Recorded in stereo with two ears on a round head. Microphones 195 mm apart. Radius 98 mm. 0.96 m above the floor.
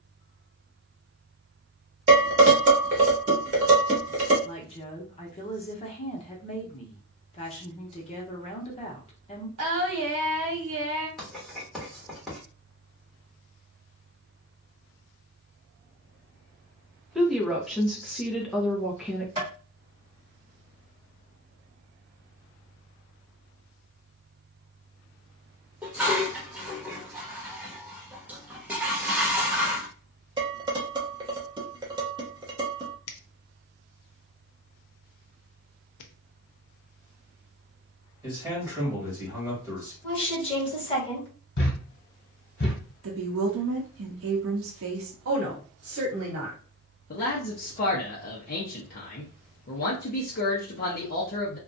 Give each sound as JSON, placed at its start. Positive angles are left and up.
{"t": 2.1, "sound": "dishes clattering", "side_deg": -35, "distance_m": 1.0}
{"t": 4.4, "sound": "a woman speaking", "side_deg": 25, "distance_m": 0.8}
{"t": 9.6, "sound": "singing", "side_deg": -65, "distance_m": 1.0}
{"t": 11.2, "sound": "writing", "side_deg": 0, "distance_m": 1.2}
{"t": 17.1, "sound": "a woman speaking", "side_deg": 0, "distance_m": 0.7}
{"t": 19.4, "sound": "tapping", "side_deg": -20, "distance_m": 1.4}
{"t": 25.8, "sound": "dishes clattering", "side_deg": -5, "distance_m": 0.7}
{"t": 30.4, "sound": "dishes clattering", "side_deg": -20, "distance_m": 0.6}
{"t": 33.1, "sound": "a finger snap", "side_deg": 65, "distance_m": 0.5}
{"t": 38.2, "sound": "a man speaking", "side_deg": -15, "distance_m": 1.6}
{"t": 40.0, "sound": "a woman speaking", "side_deg": 25, "distance_m": 1.4}
{"t": 41.6, "sound": "a thud", "side_deg": 45, "distance_m": 1.1}
{"t": 43.0, "sound": "a woman speaking", "side_deg": -60, "distance_m": 0.6}
{"t": 45.2, "sound": "a woman speaking", "side_deg": -60, "distance_m": 1.0}
{"t": 47.1, "sound": "a man speaking", "side_deg": 40, "distance_m": 0.6}